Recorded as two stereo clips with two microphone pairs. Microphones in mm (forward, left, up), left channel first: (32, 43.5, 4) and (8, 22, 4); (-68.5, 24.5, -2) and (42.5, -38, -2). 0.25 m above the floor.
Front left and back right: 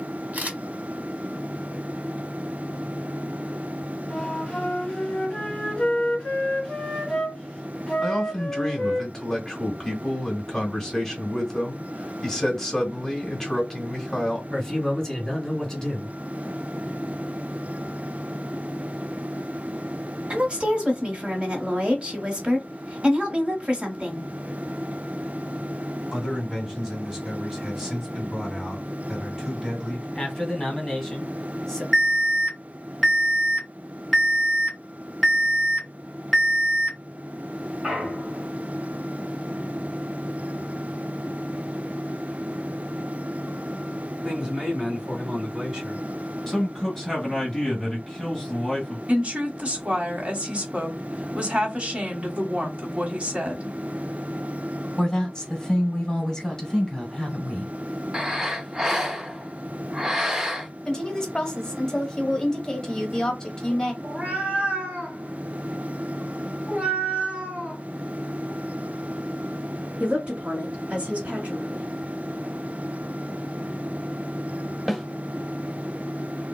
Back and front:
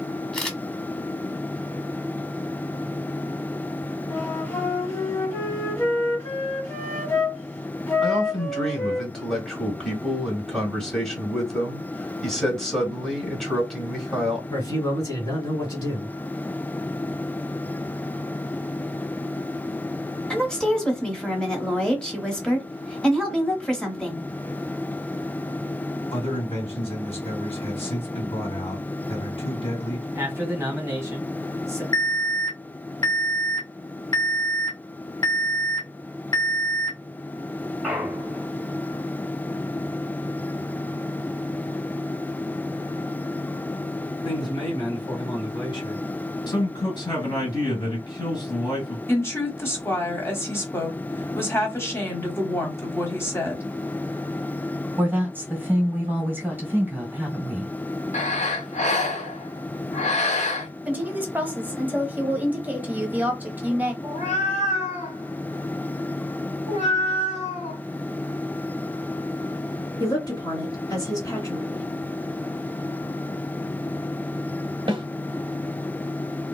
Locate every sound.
0.3 s a camera shutter: 125° right, 1.0 m
4.1 s a flute: 95° left, 1.2 m
8.0 s a man speaking: 70° left, 1.3 m
14.5 s a man speaking: 110° left, 1.7 m
20.3 s a woman speaking: 130° right, 1.1 m
26.1 s a man speaking: 140° left, 1.7 m
30.1 s a man speaking: 5° left, 1.4 m
31.9 s an alarm: 115° left, 2.0 m
37.8 s a clunk: 100° right, 1.1 m
44.2 s a man speaking: 175° left, 1.5 m
46.5 s a man speaking: 110° left, 2 m
49.1 s a woman speaking: 155° right, 1.1 m
55.0 s a woman speaking: 25° left, 1.3 m
58.1 s breathing: 140° left, 0.7 m
60.9 s a woman speaking: 30° left, 1.0 m
64.0 s a cat meowing: 175° left, 1.6 m
70.0 s a woman speaking: 175° right, 1.1 m
74.9 s a snare drum: 50° right, 0.6 m